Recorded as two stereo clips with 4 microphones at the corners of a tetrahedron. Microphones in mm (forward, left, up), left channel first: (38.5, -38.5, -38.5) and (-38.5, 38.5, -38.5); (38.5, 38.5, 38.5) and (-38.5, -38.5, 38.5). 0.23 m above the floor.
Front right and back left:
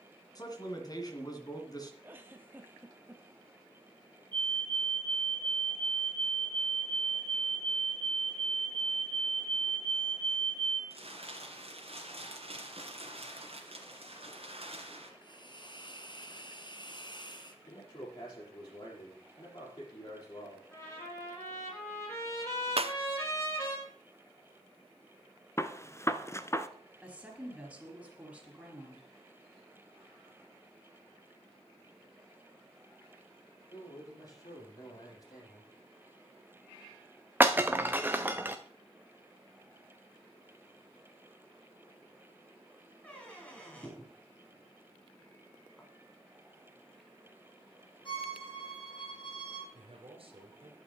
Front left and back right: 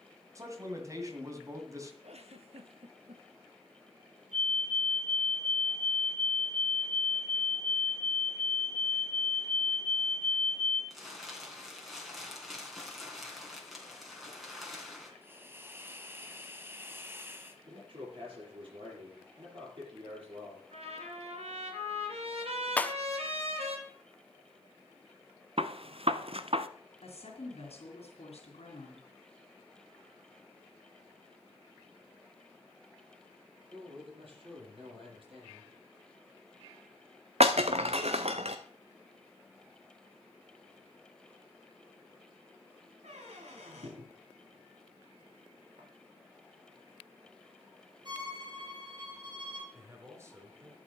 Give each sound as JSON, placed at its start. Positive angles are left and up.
{"t": 0.3, "sound": "a man speaking", "azimuth_deg": -85, "distance_m": 2.5}
{"t": 2.0, "sound": "a giggle", "azimuth_deg": -155, "distance_m": 1.3}
{"t": 4.3, "sound": "a fire alarm", "azimuth_deg": -115, "distance_m": 5.0}
{"t": 10.9, "sound": "crumpling", "azimuth_deg": 135, "distance_m": 3.0}
{"t": 15.2, "sound": "a hiss", "azimuth_deg": -70, "distance_m": 1.7}
{"t": 17.7, "sound": "a man speaking", "azimuth_deg": -95, "distance_m": 7.5}
{"t": 20.7, "sound": "a trumpet", "azimuth_deg": -110, "distance_m": 4.0}
{"t": 22.8, "sound": "breaking glass", "azimuth_deg": 120, "distance_m": 0.6}
{"t": 25.6, "sound": "a gunshot", "azimuth_deg": -110, "distance_m": 0.7}
{"t": 27.0, "sound": "a woman speaking", "azimuth_deg": 60, "distance_m": 4.0}
{"t": 33.7, "sound": "a man speaking", "azimuth_deg": -100, "distance_m": 8.0}
{"t": 37.4, "sound": "breaking glass", "azimuth_deg": -155, "distance_m": 1.1}
{"t": 43.0, "sound": "a squeak", "azimuth_deg": -125, "distance_m": 4.0}
{"t": 48.0, "sound": "a violin", "azimuth_deg": -90, "distance_m": 3.5}
{"t": 49.7, "sound": "a man speaking", "azimuth_deg": 160, "distance_m": 3.0}